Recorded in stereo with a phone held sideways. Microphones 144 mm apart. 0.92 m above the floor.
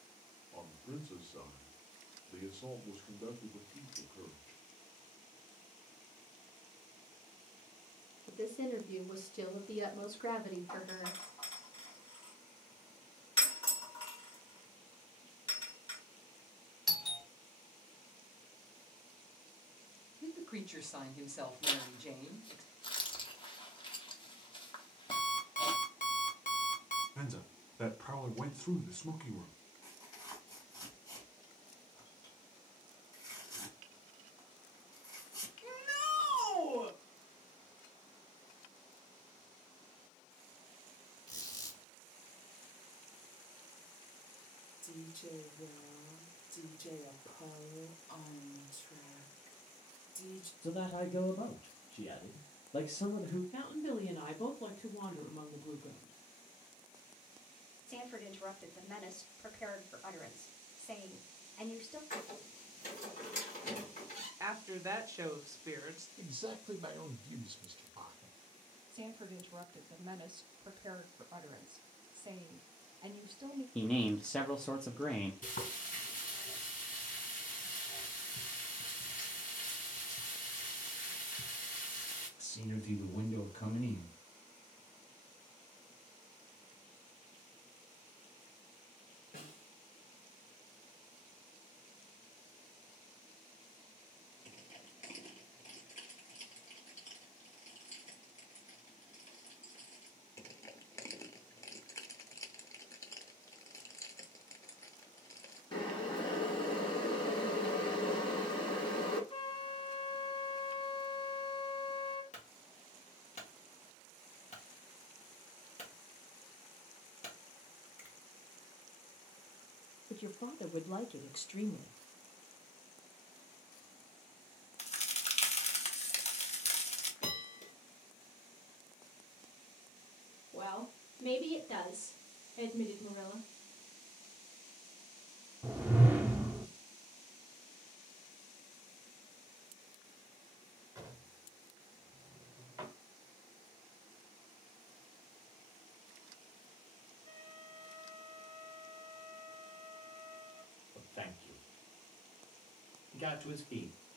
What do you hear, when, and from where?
0.5 s a man speaking: 20° left (ahead or behind), 1.3 m
4.0 s a clink: 45° left (ahead or behind), 1.9 m
8.3 s a woman speaking: 75° left (ahead or behind), 1.6 m
10.7 s a doorbell: 35° left (ahead or behind), 2.5 m
16.9 s a doorbell: centre (ahead or behind), 0.8 m
20.2 s a woman speaking: centre (ahead or behind), 1.3 m
21.6 s a zipper: 35° left (ahead or behind), 0.8 m
25.1 s an alarm clock: 65° left (ahead or behind), 0.9 m
27.1 s a man speaking: 5° left (ahead or behind), 0.9 m
29.8 s tearing paper: 25° left (ahead or behind), 1.6 m
35.6 s a shout: 70° left (ahead or behind), 2.5 m
41.3 s a squeak: 25° left (ahead or behind), 1.1 m
44.8 s a woman speaking: 75° left (ahead or behind), 1.8 m
50.6 s a man speaking: 45° left (ahead or behind), 0.7 m
53.5 s a woman speaking: 55° left (ahead or behind), 1.0 m
57.9 s a woman speaking: 5° left (ahead or behind), 1.5 m
62.1 s a squeak: 80° left, 2.5 m
64.4 s a woman speaking: 20° right (ahead or behind), 0.7 m
66.2 s a man speaking: 35° right (ahead or behind), 0.8 m
68.9 s a woman speaking: 35° right (ahead or behind), 0.7 m
73.8 s a man speaking: 5° left (ahead or behind), 0.5 m
75.4 s frying: 80° left, 2.5 m
82.4 s a man speaking: 55° left (ahead or behind), 1.8 m
89.3 s a snare drum: 65° left (ahead or behind), 1.3 m
94.5 s crushing: 55° left (ahead or behind), 2 m
100.4 s crushing: 20° left (ahead or behind), 0.6 m
105.7 s boiling: 40° left (ahead or behind), 1.7 m
109.3 s a flute: 35° left (ahead or behind), 0.6 m
112.3 s a clunk: 55° left (ahead or behind), 1.5 m
118.0 s a finger snap: 15° right (ahead or behind), 1.3 m
120.1 s a woman speaking: 45° left (ahead or behind), 0.6 m
124.8 s a crack: 50° left (ahead or behind), 0.7 m
127.2 s a bell: 55° left (ahead or behind), 0.8 m
130.5 s a woman speaking: 40° left (ahead or behind), 2 m
135.6 s a whoosh: 15° right (ahead or behind), 0.5 m
140.9 s a drawer: 25° right (ahead or behind), 0.7 m
147.2 s a flute: 35° left (ahead or behind), 2 m
150.9 s a man speaking: 55° left (ahead or behind), 1.5 m